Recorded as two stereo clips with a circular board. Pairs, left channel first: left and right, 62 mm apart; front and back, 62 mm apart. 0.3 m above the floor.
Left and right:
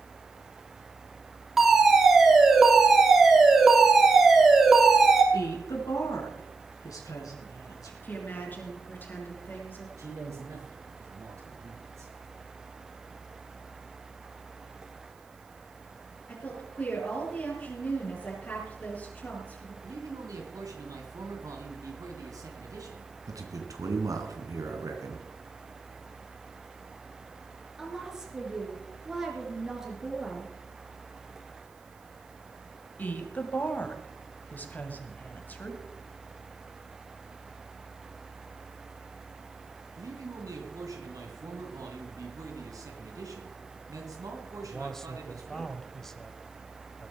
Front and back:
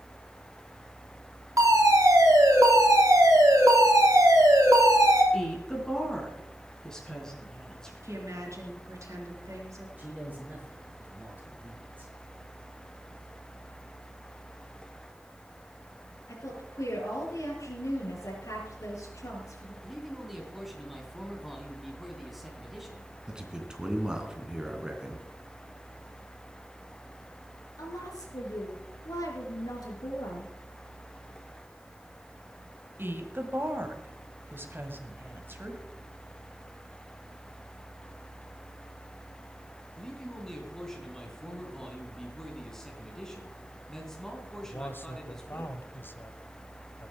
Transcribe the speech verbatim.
Eat the bar, this president answered. He imagined pretended things. He knows nothing. I felt queer all the afternoon as I packed those trunks. You can only a portion of my former volume would be worthy of second edition. That's a good twenty miles from here, I reckon. Alas for you, why were you not a boy? Eat the bark, his cousin answered. You can only a portion of my former volume would be worthy of second edition. And a small portion I find is found, he said.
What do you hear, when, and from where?
1.6 s a fire alarm: 175° right, 4.5 m
5.3 s a woman speaking: 80° left, 4.5 m
8.0 s a woman speaking: 150° left, 4 m
10.0 s a man speaking: 120° right, 6.5 m
16.3 s a woman speaking: 30° left, 7 m
19.8 s a man speaking: 90° right, 3 m
23.3 s a man speaking: 105° right, 2.5 m
27.8 s a woman speaking: 10° right, 4.5 m
33.0 s a woman speaking: 140° left, 2.0 m
40.0 s a man speaking: 80° right, 3.5 m
44.6 s a man speaking: 10° left, 1.3 m